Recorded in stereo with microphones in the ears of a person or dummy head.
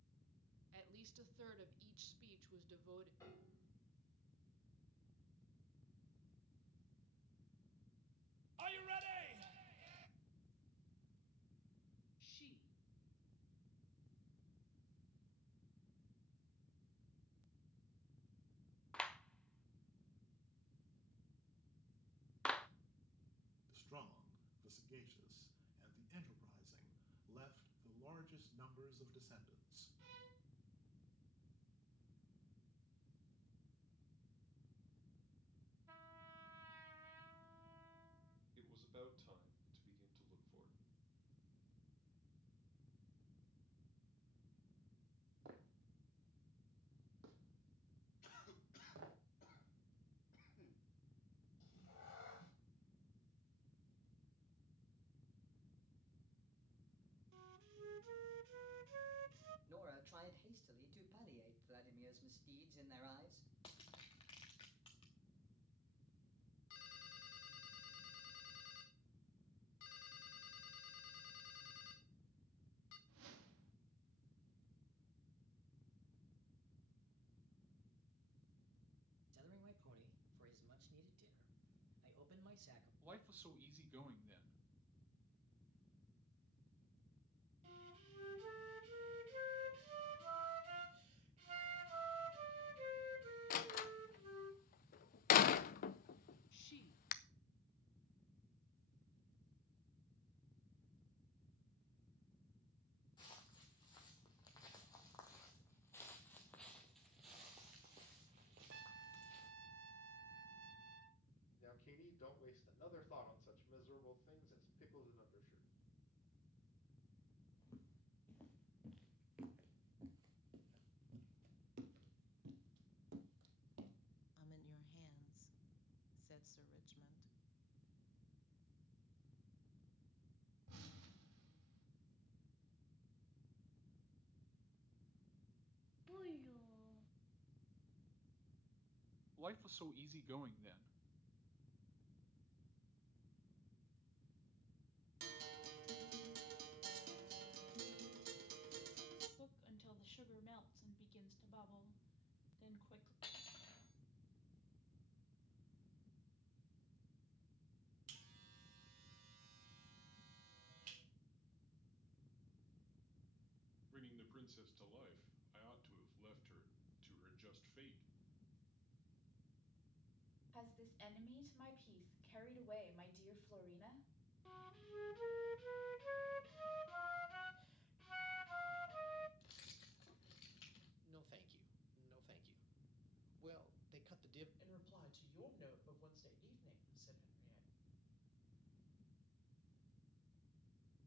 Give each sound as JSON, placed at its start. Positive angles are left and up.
{"t": 0.7, "sound": "a woman speaking", "side_deg": -70, "distance_m": 1.7}
{"t": 3.2, "sound": "a piano", "side_deg": 15, "distance_m": 6.0}
{"t": 8.6, "sound": "a shout", "side_deg": -35, "distance_m": 1.2}
{"t": 12.2, "sound": "a woman speaking", "side_deg": 55, "distance_m": 3.0}
{"t": 18.9, "sound": "a clap", "side_deg": 5, "distance_m": 0.5}
{"t": 23.7, "sound": "a man speaking", "side_deg": -20, "distance_m": 1.7}
{"t": 30.0, "sound": "a violin", "side_deg": -60, "distance_m": 2.5}
{"t": 35.9, "sound": "a trumpet", "side_deg": -15, "distance_m": 3.0}
{"t": 38.6, "sound": "a man speaking", "side_deg": -30, "distance_m": 3.0}
{"t": 45.5, "sound": "footsteps", "side_deg": -45, "distance_m": 2.5}
{"t": 48.2, "sound": "a cough", "side_deg": 45, "distance_m": 4.0}
{"t": 51.6, "sound": "a cat meowing", "side_deg": 65, "distance_m": 3.5}
{"t": 57.3, "sound": "a flute", "side_deg": -65, "distance_m": 0.6}
{"t": 59.7, "sound": "a man speaking", "side_deg": -10, "distance_m": 3.0}
{"t": 63.6, "sound": "crushing", "side_deg": 20, "distance_m": 1.1}
{"t": 66.7, "sound": "a ringtone", "side_deg": 70, "distance_m": 2.5}
{"t": 73.1, "sound": "a whoosh", "side_deg": -70, "distance_m": 1.9}
{"t": 79.3, "sound": "a man speaking", "side_deg": -85, "distance_m": 1.8}
{"t": 83.0, "sound": "a man speaking", "side_deg": -10, "distance_m": 2.0}
{"t": 87.6, "sound": "a flute", "side_deg": -35, "distance_m": 4.5}
{"t": 93.5, "sound": "a door slam", "side_deg": 45, "distance_m": 0.6}
{"t": 96.5, "sound": "a woman speaking", "side_deg": 65, "distance_m": 1.2}
{"t": 103.2, "sound": "footsteps", "side_deg": 25, "distance_m": 3.5}
{"t": 108.7, "sound": "a trumpet", "side_deg": -40, "distance_m": 1.1}
{"t": 111.6, "sound": "a man speaking", "side_deg": 40, "distance_m": 4.5}
{"t": 117.6, "sound": "footsteps", "side_deg": 20, "distance_m": 2.5}
{"t": 124.4, "sound": "a woman speaking", "side_deg": 60, "distance_m": 0.9}
{"t": 130.7, "sound": "an explosion", "side_deg": -70, "distance_m": 4.0}
{"t": 136.1, "sound": "a child speaking", "side_deg": 0, "distance_m": 0.6}
{"t": 139.4, "sound": "a man speaking", "side_deg": -15, "distance_m": 0.8}
{"t": 145.2, "sound": "a guitar", "side_deg": -50, "distance_m": 2.0}
{"t": 149.4, "sound": "a woman speaking", "side_deg": 35, "distance_m": 2.5}
{"t": 153.2, "sound": "cutlery clinking", "side_deg": 30, "distance_m": 1.9}
{"t": 158.1, "sound": "a buzzer", "side_deg": -40, "distance_m": 4.0}
{"t": 163.9, "sound": "a man speaking", "side_deg": -5, "distance_m": 2.5}
{"t": 170.5, "sound": "a woman speaking", "side_deg": 10, "distance_m": 6.0}
{"t": 174.4, "sound": "a flute", "side_deg": 0, "distance_m": 0.8}
{"t": 179.4, "sound": "keys jangling", "side_deg": 25, "distance_m": 0.7}
{"t": 181.0, "sound": "a man speaking", "side_deg": -25, "distance_m": 1.4}
{"t": 184.6, "sound": "a woman speaking", "side_deg": 25, "distance_m": 5.5}